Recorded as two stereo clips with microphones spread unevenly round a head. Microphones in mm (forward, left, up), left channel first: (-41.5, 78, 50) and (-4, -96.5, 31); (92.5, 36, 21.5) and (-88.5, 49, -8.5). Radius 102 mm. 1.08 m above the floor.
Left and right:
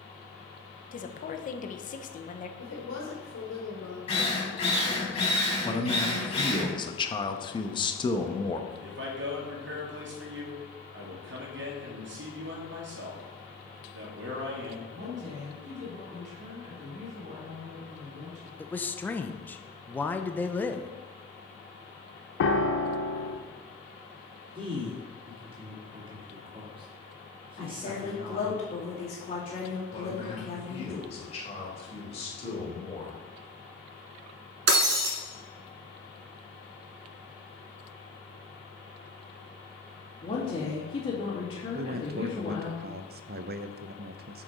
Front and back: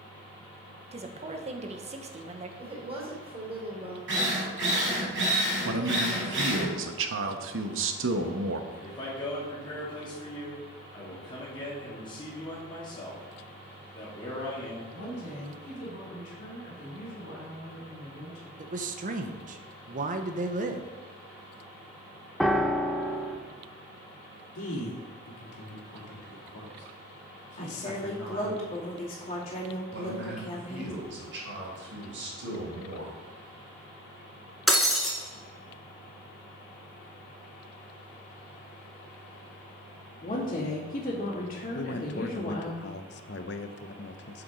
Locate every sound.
0.9 s a woman speaking: 140° left, 1.1 m
2.6 s a woman speaking: 115° left, 3 m
4.1 s a drill: 160° left, 4.5 m
5.7 s a man speaking: 170° left, 1.0 m
8.7 s a man speaking: 75° right, 2.5 m
14.9 s a woman speaking: 25° right, 3.5 m
18.6 s a man speaking: 175° right, 0.8 m
22.4 s a piano: 90° left, 0.9 m
24.6 s a man speaking: 15° right, 2.5 m
27.6 s a woman speaking: 50° left, 2.5 m
29.9 s a man speaking: 160° left, 3.5 m
34.7 s breaking glass: 85° right, 1.4 m
40.2 s a woman speaking: 45° left, 2.5 m
41.7 s a man speaking: 45° right, 0.6 m